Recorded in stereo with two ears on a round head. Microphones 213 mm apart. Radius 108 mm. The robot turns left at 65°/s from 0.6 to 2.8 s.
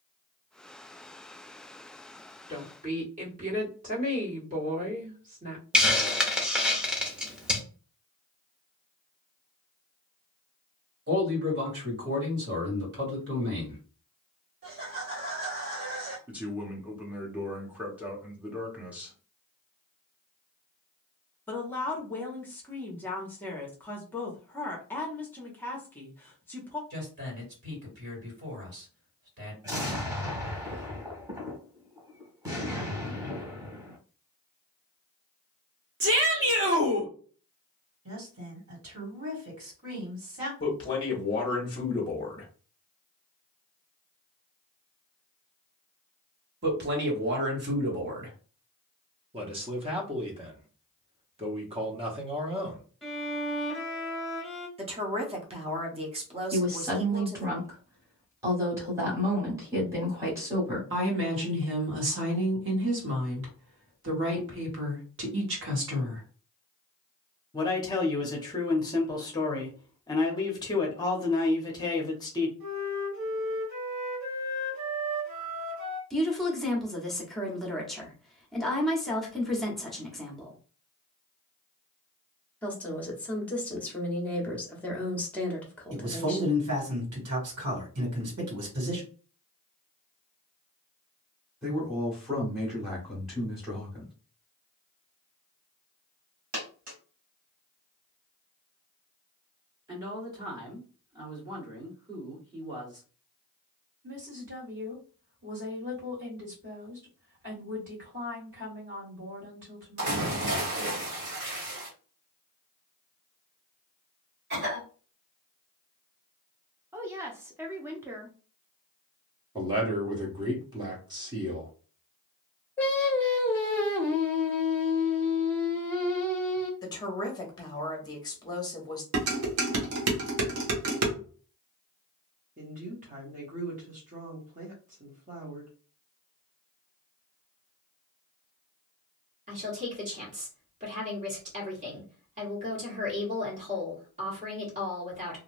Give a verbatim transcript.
Don't be impudent to me, boy, snapped. All LibriVox recordings are in the public domain. The two women opened their door and crept out into the darkness. But a loud wailing scream downstairs caused both her and Mister McCaskey to pull. Just then its peak appeared before us. Stand. Damn you! Just then a terrific scream sounded. Put plenty of water and food aboard. Put plenty of water and food aboard. Let us live happily then, though we call nothing our own. The terrific power of the explosive. He was, was suddenly drunk, them. although till that moment he had been quite sober. I imagine him assigning in his mind the right paper to each customer. What I tell you is a true and simple story, and I leave to it all the naivete of its deep. Beautiful examples of this occur in literature, and I myself can present such an example. Helston was at some distance from any neighbors of their own standard of cultivation. It was folded and fastened to Top's collar in a conspicuous position. They were all from Major Lackland to Mister Hawkins. And all the time, I was wondering who he was. Missus W. was a little indisposed and would decline coming on board until tomorrow. Oh yes, every winter. A letter with a great black seal. The terrific power of the explosive was... In due time, they grew into strong plants and flowered. I shall take the chance, but having risked everything, I will go to her able and whole, offering it all without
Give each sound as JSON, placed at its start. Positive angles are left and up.
{"t": 2.5, "sound": "a woman speaking", "side_deg": -20, "distance_m": 1.7}
{"t": 5.7, "sound": "a hiss", "side_deg": -5, "distance_m": 0.7}
{"t": 11.1, "sound": "a man speaking", "side_deg": -40, "distance_m": 1.9}
{"t": 14.6, "sound": "laughter", "side_deg": -40, "distance_m": 1.8}
{"t": 16.3, "sound": "a man speaking", "side_deg": -5, "distance_m": 0.8}
{"t": 21.5, "sound": "a woman speaking", "side_deg": 10, "distance_m": 0.8}
{"t": 26.9, "sound": "a man speaking", "side_deg": -45, "distance_m": 2.0}
{"t": 29.6, "sound": "an explosion", "side_deg": -15, "distance_m": 1.2}
{"t": 36.0, "sound": "a shout", "side_deg": -45, "distance_m": 1.8}
{"t": 38.0, "sound": "a woman speaking", "side_deg": -60, "distance_m": 1.8}
{"t": 40.6, "sound": "a man speaking", "side_deg": 20, "distance_m": 0.8}
{"t": 46.6, "sound": "a man speaking", "side_deg": -45, "distance_m": 1.1}
{"t": 49.3, "sound": "a man speaking", "side_deg": -25, "distance_m": 0.8}
{"t": 53.0, "sound": "a violin", "side_deg": 0, "distance_m": 1.0}
{"t": 54.8, "sound": "a woman speaking", "side_deg": -25, "distance_m": 0.7}
{"t": 56.5, "sound": "a woman speaking", "side_deg": -15, "distance_m": 1.8}
{"t": 60.9, "sound": "a woman speaking", "side_deg": -50, "distance_m": 1.3}
{"t": 67.5, "sound": "a man speaking", "side_deg": 15, "distance_m": 0.8}
{"t": 72.6, "sound": "a flute", "side_deg": -65, "distance_m": 1.2}
{"t": 76.1, "sound": "a woman speaking", "side_deg": 0, "distance_m": 1.1}
{"t": 82.6, "sound": "a woman speaking", "side_deg": 5, "distance_m": 1.0}
{"t": 85.9, "sound": "a man speaking", "side_deg": -70, "distance_m": 1.6}
{"t": 91.6, "sound": "a man speaking", "side_deg": 0, "distance_m": 1.4}
{"t": 96.5, "sound": "a dropped coin", "side_deg": -35, "distance_m": 1.6}
{"t": 99.9, "sound": "a man speaking", "side_deg": -15, "distance_m": 1.4}
{"t": 104.0, "sound": "a woman speaking", "side_deg": -45, "distance_m": 2.0}
{"t": 110.0, "sound": "a splash", "side_deg": -60, "distance_m": 1.8}
{"t": 114.5, "sound": "a cough", "side_deg": -45, "distance_m": 2.0}
{"t": 116.9, "sound": "a woman speaking", "side_deg": -10, "distance_m": 0.6}
{"t": 119.5, "sound": "a man speaking", "side_deg": -20, "distance_m": 1.1}
{"t": 122.8, "sound": "singing", "side_deg": 5, "distance_m": 0.8}
{"t": 126.8, "sound": "a woman speaking", "side_deg": 15, "distance_m": 0.9}
{"t": 129.1, "sound": "dishes clattering", "side_deg": -65, "distance_m": 0.9}
{"t": 132.6, "sound": "a woman speaking", "side_deg": -30, "distance_m": 1.0}
{"t": 139.5, "sound": "a woman speaking", "side_deg": -30, "distance_m": 1.6}